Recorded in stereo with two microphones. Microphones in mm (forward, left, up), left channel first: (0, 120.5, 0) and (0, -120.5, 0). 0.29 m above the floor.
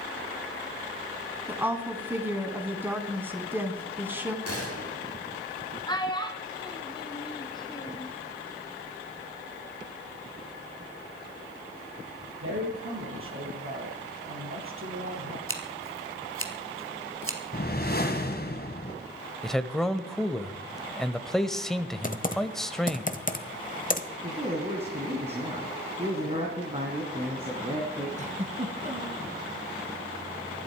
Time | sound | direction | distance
1.5 | a woman speaking | 10° right (ahead or behind) | 2.5 m
4.5 | a gunshot | 70° left (ahead or behind) | 5 m
5.9 | a child speaking | 20° left (ahead or behind) | 2.5 m
12.4 | a man speaking | 60° right (ahead or behind) | 6.5 m
15.5 | scissors | 60° right (ahead or behind) | 2 m
17.5 | a whoosh | 40° left (ahead or behind) | 2 m
19.4 | a man speaking | centre (ahead or behind) | 1.0 m
22.0 | typing on a keyboard | 35° left (ahead or behind) | 1.2 m
24.2 | a man speaking | 25° right (ahead or behind) | 2.5 m
28.2 | a giggle | 30° right (ahead or behind) | 2 m